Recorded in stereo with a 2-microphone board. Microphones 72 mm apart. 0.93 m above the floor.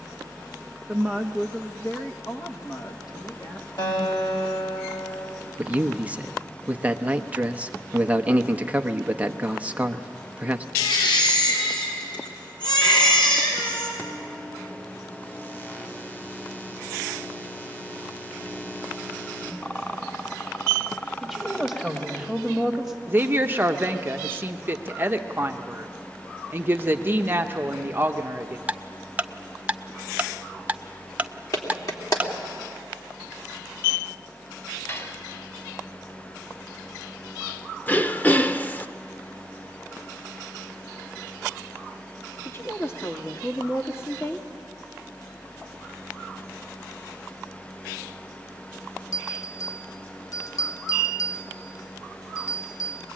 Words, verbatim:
The mug was a very odd mug to look at. But you, he said, with that light dress, without anything to cover you but that gauze scarf, perhaps... Xavier Charvenka has seen fit to edit Kleinberg and gives a D natural in the Augener edition. Did you notice how little the Morgus contained?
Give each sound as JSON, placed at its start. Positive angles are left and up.
{"t": 0.9, "sound": "a woman speaking", "side_deg": -5, "distance_m": 0.7}
{"t": 3.8, "sound": "a guitar", "side_deg": 60, "distance_m": 4.5}
{"t": 5.6, "sound": "a man speaking", "side_deg": -20, "distance_m": 0.9}
{"t": 10.8, "sound": "a baby crying", "side_deg": 85, "distance_m": 6.0}
{"t": 14.0, "sound": "a microwave", "side_deg": 30, "distance_m": 1.8}
{"t": 19.6, "sound": "a rattle", "side_deg": 20, "distance_m": 1.1}
{"t": 21.2, "sound": "a woman speaking", "side_deg": 5, "distance_m": 1.5}
{"t": 23.1, "sound": "a woman speaking", "side_deg": -25, "distance_m": 0.8}
{"t": 28.7, "sound": "ticking", "side_deg": -20, "distance_m": 0.6}
{"t": 31.5, "sound": "a clap", "side_deg": 50, "distance_m": 2.5}
{"t": 34.9, "sound": "cutlery clinking", "side_deg": 40, "distance_m": 3.0}
{"t": 37.9, "sound": "throat clearing", "side_deg": 25, "distance_m": 0.6}
{"t": 42.5, "sound": "a woman speaking", "side_deg": 35, "distance_m": 1.7}
{"t": 49.1, "sound": "a bell", "side_deg": 50, "distance_m": 0.7}